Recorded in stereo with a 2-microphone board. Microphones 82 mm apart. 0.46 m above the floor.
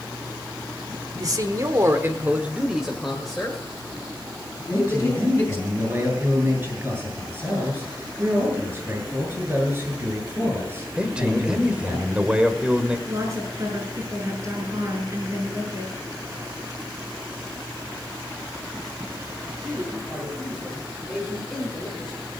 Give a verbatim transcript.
The Signor imposed duties upon the servant. They did anything in the way of ill-natured gossip themselves. We are always grateful to those who do it for us. They take anything in the way of ill-natured. Lots of clever people have done harm and been wicked. You are a reason making infinite.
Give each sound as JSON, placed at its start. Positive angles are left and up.
{"t": 1.2, "sound": "a man speaking", "side_deg": -45, "distance_m": 1.3}
{"t": 4.7, "sound": "a man speaking", "side_deg": -25, "distance_m": 8.0}
{"t": 11.0, "sound": "a man speaking", "side_deg": -10, "distance_m": 1.4}
{"t": 13.1, "sound": "a woman speaking", "side_deg": -35, "distance_m": 6.0}
{"t": 19.4, "sound": "a man speaking", "side_deg": 5, "distance_m": 7.5}